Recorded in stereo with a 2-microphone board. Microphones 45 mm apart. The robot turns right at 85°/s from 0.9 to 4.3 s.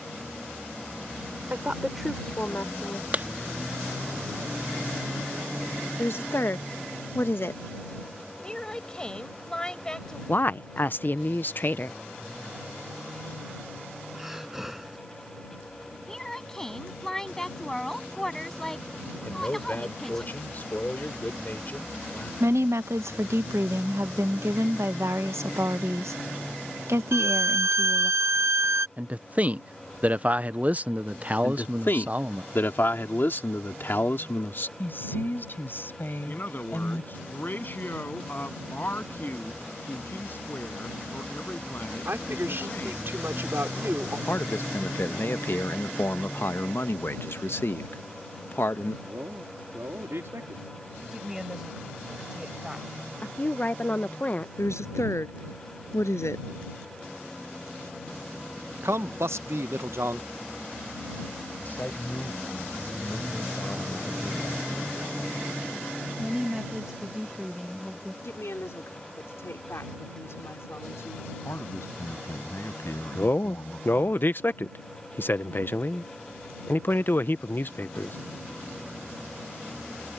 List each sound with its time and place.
1.5 s a woman speaking: 45° right; by 3.0 s 85° left
3.1 s a clap: 35° right (ahead or behind); by 3.2 s 45° right (ahead or behind)
6.0 s a woman speaking: 55° left (ahead or behind)
8.4 s a woman speaking: 15° left (ahead or behind)
10.3 s a woman speaking: 45° left (ahead or behind)
14.1 s breathing: 5° right (ahead or behind)
16.1 s a woman speaking: 10° left (ahead or behind)
19.2 s a man speaking: 40° left (ahead or behind)
22.4 s a woman speaking: 75° right (ahead or behind)
27.1 s a violin: 65° right (ahead or behind)
29.0 s a man speaking: 35° right (ahead or behind)
31.4 s a man speaking: 50° left (ahead or behind)
34.8 s a woman speaking: 45° left (ahead or behind)
36.3 s a man speaking: 40° left (ahead or behind)
42.0 s a man speaking: 55° right (ahead or behind)
44.3 s a man speaking: 55° left (ahead or behind)
49.0 s a man speaking: 80° right
51.1 s a woman speaking: 10° right (ahead or behind)
53.2 s a woman speaking: 35° left (ahead or behind)
54.6 s a woman speaking: 85° left
58.8 s a man speaking: 70° right (ahead or behind)
61.6 s a man speaking: 35° left (ahead or behind)
66.2 s a woman speaking: 15° right (ahead or behind)
68.2 s a woman speaking: 70° left (ahead or behind)
71.5 s a man speaking: 75° left (ahead or behind)
73.2 s a man speaking: 45° left (ahead or behind)